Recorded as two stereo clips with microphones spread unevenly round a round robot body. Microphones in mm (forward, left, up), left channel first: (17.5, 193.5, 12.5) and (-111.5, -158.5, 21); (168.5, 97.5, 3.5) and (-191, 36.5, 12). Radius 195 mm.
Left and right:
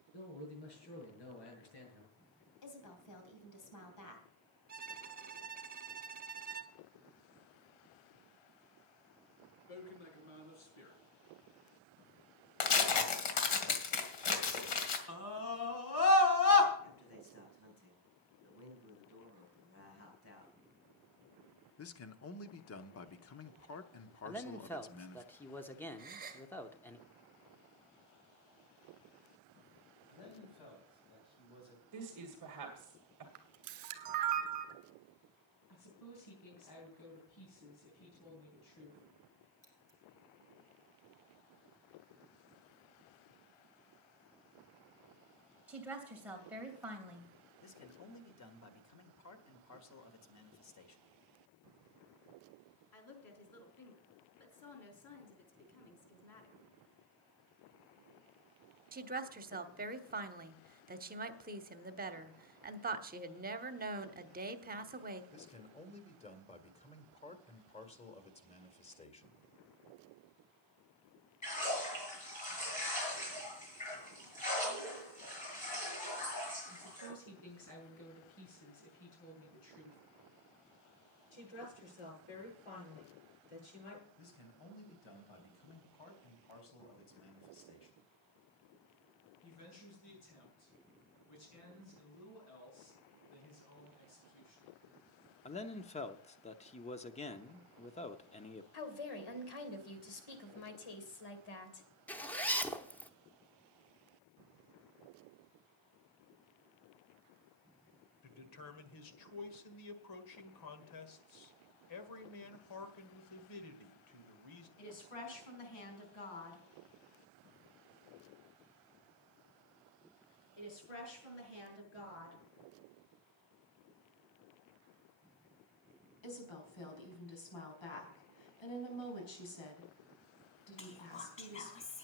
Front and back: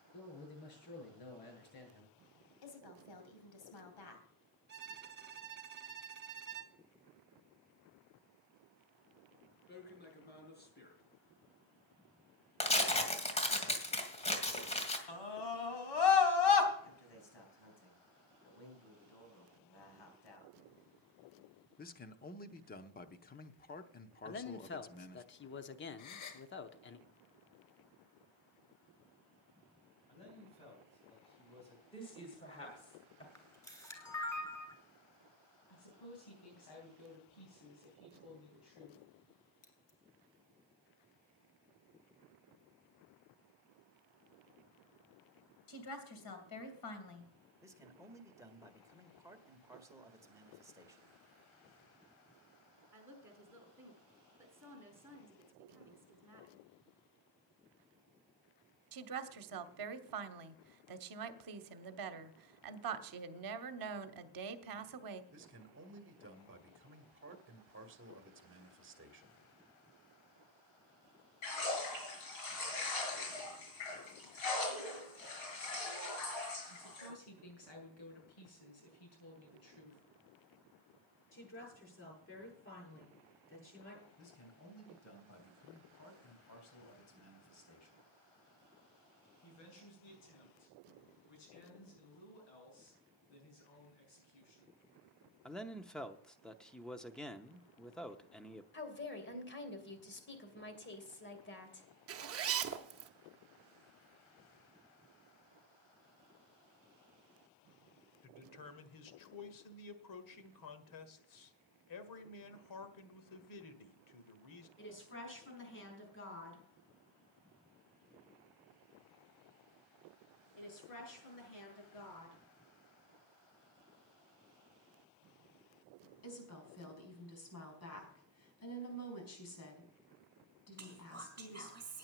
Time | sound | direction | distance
0.1 | a man speaking | 35° left | 7.5 m
2.6 | a woman speaking | 25° left | 3 m
4.7 | a violin | 150° right | 0.8 m
9.7 | a man speaking | 75° left | 5.5 m
12.6 | tearing paper | 80° left | 2 m
15.1 | a scream | 20° left | 3 m
16.8 | a man speaking | 15° left | 4.5 m
21.8 | a man speaking | 55° left | 0.8 m
24.2 | a man speaking | 10° right | 0.7 m
26.0 | a gasp | 40° right | 0.7 m
30.1 | a man speaking | 85° left | 4 m
31.9 | a woman speaking | 65° right | 2 m
33.4 | a camera shutter | 75° right | 1.1 m
35.7 | a woman speaking | 30° left | 3.5 m
39.6 | scissors | 10° right | 3 m
45.7 | a woman speaking | 25° right | 2.5 m
47.6 | a man speaking | 110° left | 1.8 m
52.9 | a woman speaking | 105° left | 4.5 m
58.9 | a woman speaking | 175° right | 1.1 m
65.3 | a man speaking | 140° left | 1.8 m
71.4 | a splash | straight ahead | 5 m
76.7 | a woman speaking | 20° left | 6.5 m
81.3 | a woman speaking | 65° left | 9 m
84.2 | a man speaking | 55° left | 3.5 m
89.4 | a man speaking | 20° left | 6.5 m
95.5 | a man speaking | 90° left | 0.7 m
98.7 | a woman speaking | 65° left | 2.5 m
102.1 | a zipper | 155° left | 1.0 m
108.2 | a man speaking | 35° left | 1.7 m
114.8 | a woman speaking | 65° left | 5 m
120.6 | a woman speaking | 45° left | 6.5 m
126.2 | a woman speaking | 55° left | 4.5 m
130.8 | whispering | 130° left | 4 m